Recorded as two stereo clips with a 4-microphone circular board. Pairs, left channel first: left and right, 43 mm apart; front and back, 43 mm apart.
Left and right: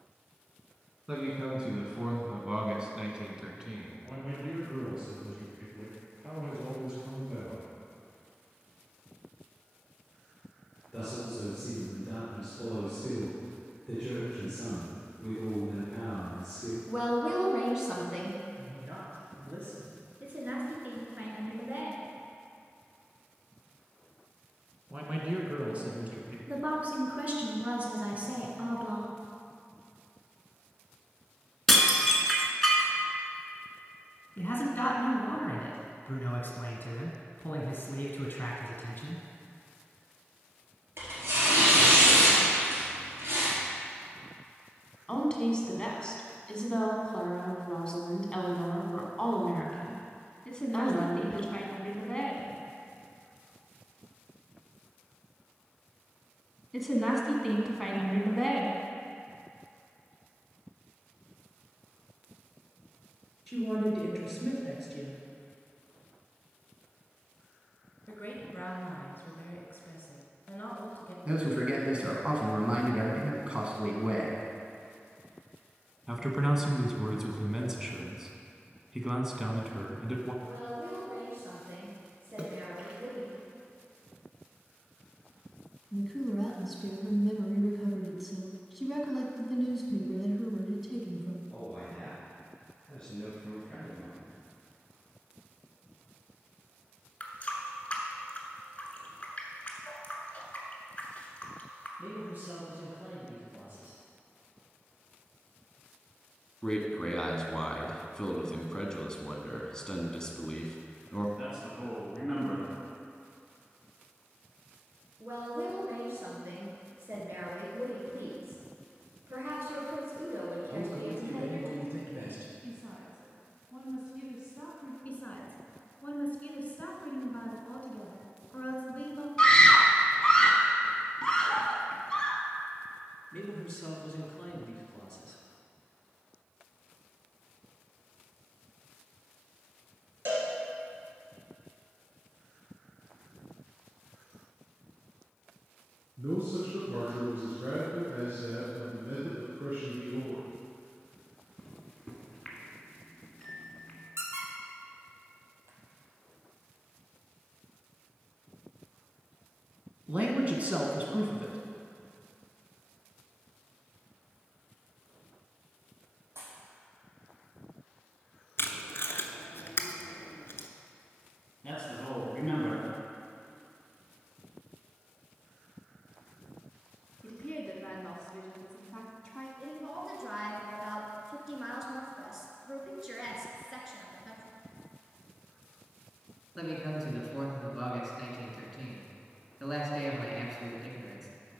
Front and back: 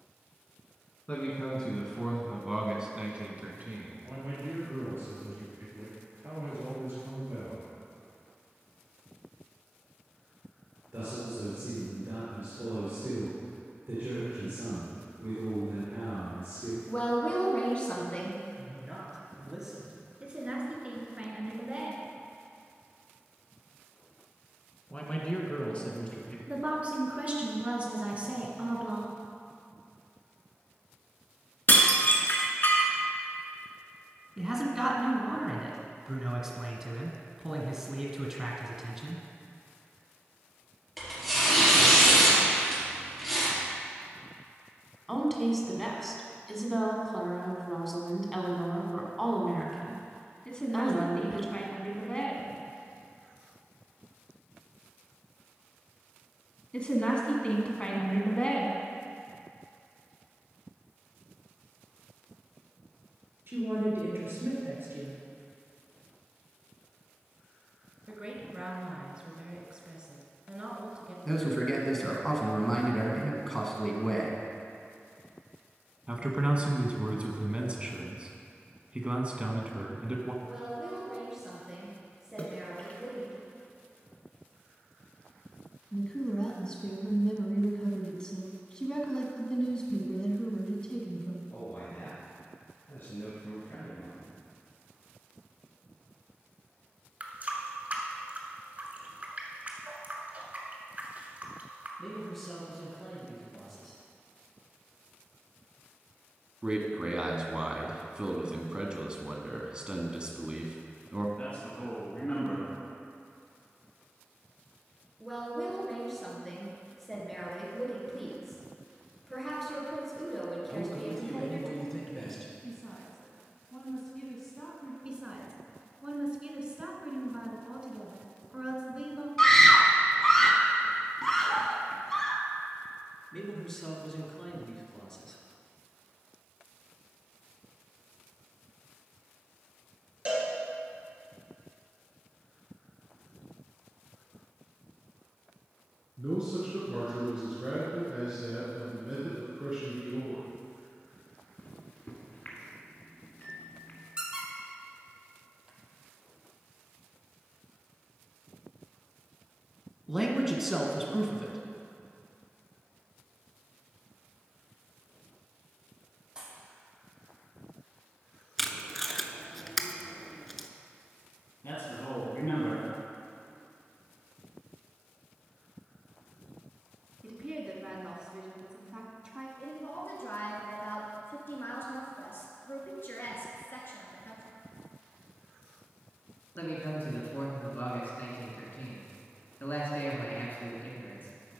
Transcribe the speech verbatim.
Let me come to the fourth of August, nineteen thirteen. Why, my dear girl, said Mister Pickwick, how has all this come about? Thus also it seemed that darkness follows still, the church and sun, with all their power and skill. Well, we'll arrange something. Not listen. It's a nasty thing to find under the bed. Why, my dear girl, said Mister Pickwick. The box in question was, as I say, oblong. It hasn't got no water in it, Bruno explained to him, pulling his sleeve to attract his attention. Own taste the best. Isabel, Clara, Rosalind, Eleanor were all American. It's a nice thing to find under the bed. It's a nasty thing to find under the bed. She wanted to enter Smith next year. Her great brown eyes were very expressive, and not altogether. Those who forget this are often reminded of it in a costly way. After pronouncing these words with immense assurance, he glanced down at her and at what. Well, we'll arrange something, said Mary. In the cooler atmosphere, her memory recovered itself. She recollected the newspaper that Herbert had taken from her. Oh, why that? That's a note from a friend of mine. Maybe herself was in plenty of these bosses. Great gray eyes wide, filled with incredulous wonder, stunned disbelief, nor. That's the whole, remember. Well, we'll arrange something, said Merriwig, would you please? Perhaps your Prince Udo would care to be a competitor. Besides, one must either stop Besides, one must either stop reading the Bible altogether, or else leave off. Mabel herself was inclined to these clauses. No such departure was as radical as that of the method of crushing the Lord. Language itself is proof of it. That's the whole, remember. It appeared that Randolph's vision was in fact a triumph. It involved a drive of about fifty miles northwest through a picturesque section of the country. Let me come to the fourth of August, nineteen thirteen. The last day of my absolute ignorance,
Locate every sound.
1.1 s a man speaking: 25° right, 1.4 m; by 3.9 s 160° right, 1.6 m
4.0 s a man speaking: 165° right, 3.5 m
10.9 s a man speaking: 175° right, 3 m
16.9 s a woman speaking: 15° right, 1.7 m
18.6 s a man speaking: 100° right, 3 m
20.2 s a woman speaking: 125° right, 2 m
24.9 s a man speaking: 45° right, 1.7 m
26.5 s a woman speaking: 130° right, 1.8 m
31.7 s dishes clattering: 10° left, 1.2 m
34.4 s a man speaking: 110° left, 1.4 m
41.0 s tearing paper: 90° right, 4 m
45.1 s a woman speaking: 85° left, 1.4 m
50.5 s a woman speaking: 50° left, 1.2 m
56.7 s a woman speaking: straight ahead, 1.3 m
63.5 s a woman speaking: 175° right, 2.5 m
68.1 s a woman speaking: 130° left, 1.4 m
71.2 s a man speaking: 70° right, 1.2 m
76.1 s a man speaking: 160° right, 1.1 m
80.4 s a woman speaking: 105° right, 2.5 m
82.4 s a splash: 35° right, 1.3 m
85.9 s a woman speaking: straight ahead, 1.0 m
91.5 s a man speaking: 20° left, 2.5 m
97.2 s a running tap: 140° left, 1.3 m
102.0 s a man speaking: 80° right, 2.5 m
106.6 s a man speaking: 145° left, 1.1 m
111.4 s a man speaking: 20° right, 2.0 m
115.2 s a woman speaking: 85° right, 2.5 m
120.7 s a man speaking: 80° right, 2.5 m
122.6 s a woman speaking: 65° right, 1.5 m
125.0 s a woman speaking: 125° left, 1.4 m
129.4 s a scream: 65° left, 1.0 m
133.3 s a man speaking: 50° left, 1.2 m
140.2 s a cowbell: 125° right, 3.5 m
146.2 s a man speaking: 115° right, 1.8 m
151.6 s a microwave: 10° left, 1.6 m
154.2 s a squeak: 105° right, 1.4 m
160.1 s a man speaking: 100° right, 1.4 m
166.3 s a pop: 110° right, 2.5 m
168.6 s tape being pulled: 90° left, 0.7 m
171.6 s a man speaking: 15° left, 3.5 m
177.2 s a woman speaking: 150° left, 1.2 m
179.6 s a woman speaking: 5° right, 1.9 m
186.6 s a man speaking: straight ahead, 2.0 m